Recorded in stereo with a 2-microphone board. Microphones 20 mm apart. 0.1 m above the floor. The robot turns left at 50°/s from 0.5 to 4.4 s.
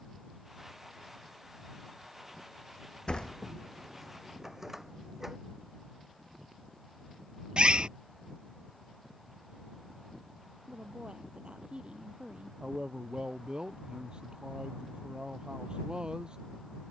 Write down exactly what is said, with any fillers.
Little boy without heeding and hurrying. However well built and supplied the corral house was,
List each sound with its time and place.
3.1 s a sliding door: 50° left (ahead or behind); by 5.4 s 15° right (ahead or behind)
7.6 s a bird: 60° right (ahead or behind)
10.7 s a woman speaking: 65° right (ahead or behind)
12.6 s a man speaking: 55° right (ahead or behind)